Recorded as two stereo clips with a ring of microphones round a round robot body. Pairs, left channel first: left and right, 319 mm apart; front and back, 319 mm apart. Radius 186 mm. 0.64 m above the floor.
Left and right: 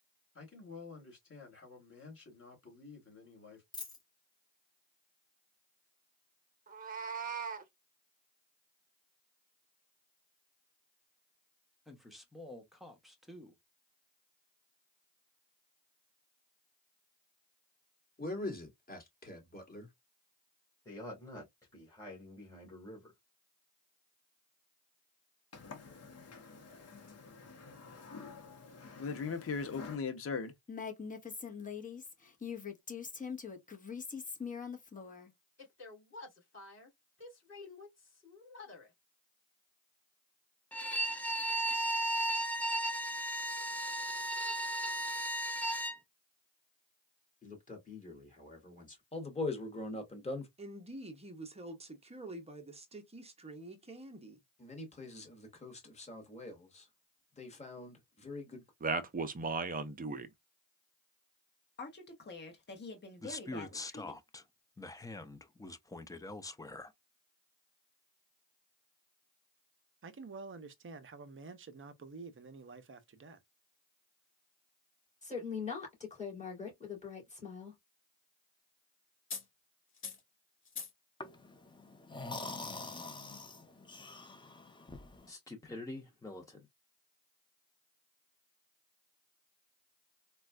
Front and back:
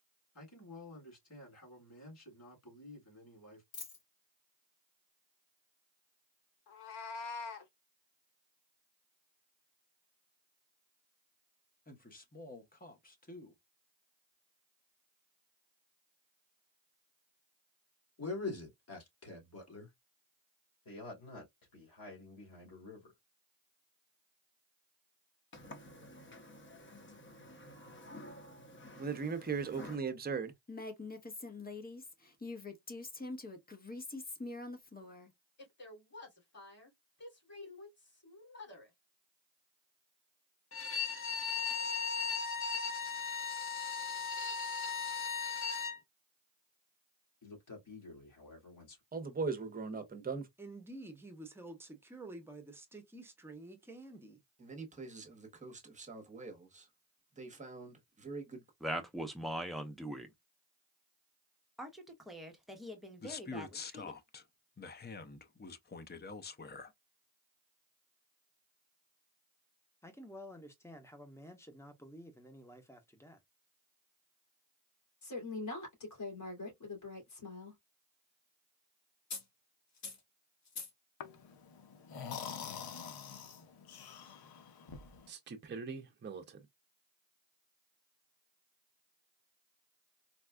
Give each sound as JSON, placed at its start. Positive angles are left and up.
{"t": 0.3, "sound": "a man speaking", "azimuth_deg": 40, "distance_m": 3.0}
{"t": 3.7, "sound": "a dropped coin", "azimuth_deg": 10, "distance_m": 1.9}
{"t": 6.7, "sound": "a cat meowing", "azimuth_deg": -25, "distance_m": 0.7}
{"t": 11.8, "sound": "a man speaking", "azimuth_deg": 0, "distance_m": 1.0}
{"t": 18.2, "sound": "a man speaking", "azimuth_deg": 35, "distance_m": 2.0}
{"t": 20.9, "sound": "a man speaking", "azimuth_deg": 10, "distance_m": 2.0}
{"t": 25.5, "sound": "a sliding door", "azimuth_deg": 50, "distance_m": 1.1}
{"t": 29.0, "sound": "a man speaking", "azimuth_deg": 125, "distance_m": 0.8}
{"t": 30.7, "sound": "a woman speaking", "azimuth_deg": 40, "distance_m": 1.1}
{"t": 35.6, "sound": "a woman speaking", "azimuth_deg": 40, "distance_m": 2.5}
{"t": 40.7, "sound": "a violin", "azimuth_deg": 5, "distance_m": 0.8}
{"t": 47.4, "sound": "a man speaking", "azimuth_deg": 25, "distance_m": 2.5}
{"t": 49.1, "sound": "a man speaking", "azimuth_deg": 145, "distance_m": 0.9}
{"t": 50.6, "sound": "a woman speaking", "azimuth_deg": -110, "distance_m": 0.8}
{"t": 54.6, "sound": "a man speaking", "azimuth_deg": 135, "distance_m": 1.1}
{"t": 58.8, "sound": "a man speaking", "azimuth_deg": -90, "distance_m": 0.5}
{"t": 61.8, "sound": "a woman speaking", "azimuth_deg": 90, "distance_m": 0.9}
{"t": 63.2, "sound": "a man speaking", "azimuth_deg": 20, "distance_m": 0.5}
{"t": 70.0, "sound": "a man speaking", "azimuth_deg": -75, "distance_m": 0.6}
{"t": 75.2, "sound": "a woman speaking", "azimuth_deg": 25, "distance_m": 2.5}
{"t": 79.3, "sound": "a dropped coin", "azimuth_deg": 40, "distance_m": 1.8}
{"t": 81.2, "sound": "snoring", "azimuth_deg": 15, "distance_m": 0.7}
{"t": 85.3, "sound": "a man speaking", "azimuth_deg": 160, "distance_m": 0.6}